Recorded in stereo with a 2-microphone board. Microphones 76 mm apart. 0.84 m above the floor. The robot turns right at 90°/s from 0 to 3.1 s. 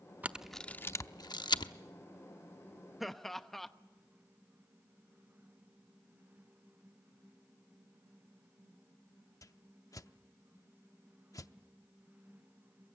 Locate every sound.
0.2 s a camera shutter: 20° right (ahead or behind), 0.6 m; by 1.7 s 65° left (ahead or behind), 0.6 m
3.0 s laughter: 5° right (ahead or behind), 0.8 m; by 3.7 s 5° left (ahead or behind), 0.8 m
9.4 s a whoosh: 50° left (ahead or behind), 0.6 m